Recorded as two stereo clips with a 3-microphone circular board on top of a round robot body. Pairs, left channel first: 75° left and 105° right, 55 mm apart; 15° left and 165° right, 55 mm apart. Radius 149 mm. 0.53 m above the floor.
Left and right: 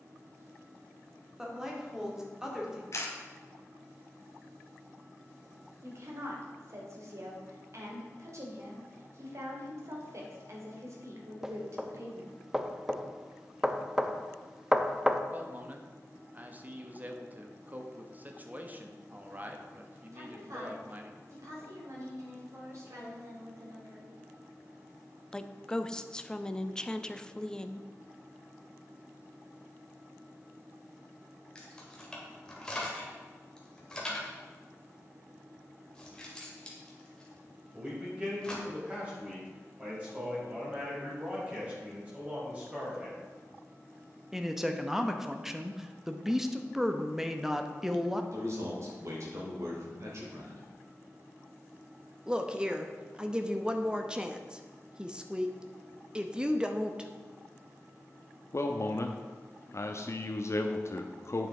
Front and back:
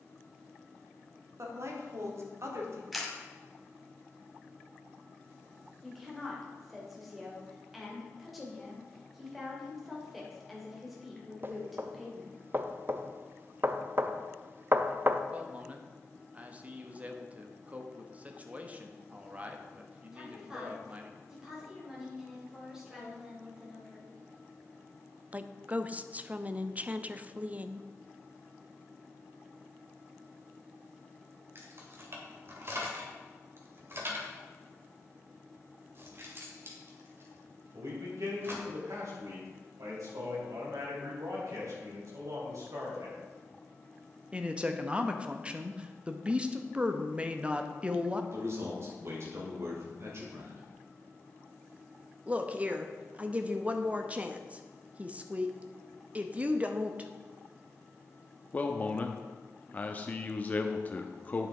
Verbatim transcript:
But life holds other things. You cannot, said Soussio, and, touching him, he found himself fixed as if his feet were glued to the pavement. Well, Mona, I see you was able to cope with the situation all right, but you needed a little money. Deposit your money in a forest rather than within a burden. Like ghosts from an enchanter fleeing. We've been getting this for the past week by installing automatic rebroadcast units along the scar path. In its economic function, the beast of burden may not ill luck. The results weighted on the word from Petrograd. Look here, I give you one more chance, he squeaked. If you don't... Well, Mona, I see you was able to cope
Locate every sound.
1.4 s a woman speaking: straight behind, 2.5 m
2.9 s a camera shutter: 105° left, 1.9 m
5.8 s a woman speaking: 75° right, 2.5 m
11.4 s knocking: straight behind, 0.8 m
15.3 s a man speaking: 125° right, 1.3 m
20.1 s a woman speaking: 85° right, 4 m
25.3 s a woman speaking: 150° left, 0.7 m
31.6 s keys jangling: 155° left, 1.9 m
37.7 s a man speaking: 170° right, 3.5 m
44.3 s a man speaking: 175° right, 1.1 m
48.3 s a man speaking: 130° right, 3.5 m
52.3 s a woman speaking: 155° right, 1.1 m
58.5 s a man speaking: 70° left, 0.9 m